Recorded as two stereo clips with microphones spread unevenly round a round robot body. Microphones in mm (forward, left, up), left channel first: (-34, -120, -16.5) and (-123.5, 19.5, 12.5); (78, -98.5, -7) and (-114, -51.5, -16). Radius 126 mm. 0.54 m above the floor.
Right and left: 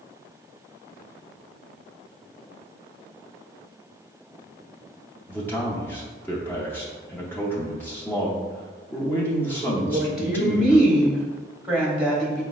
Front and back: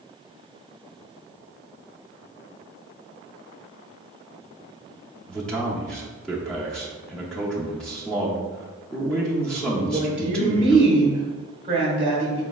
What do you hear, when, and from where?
5.3 s a man speaking: 100° right, 0.7 m
9.8 s a woman speaking: 145° right, 1.1 m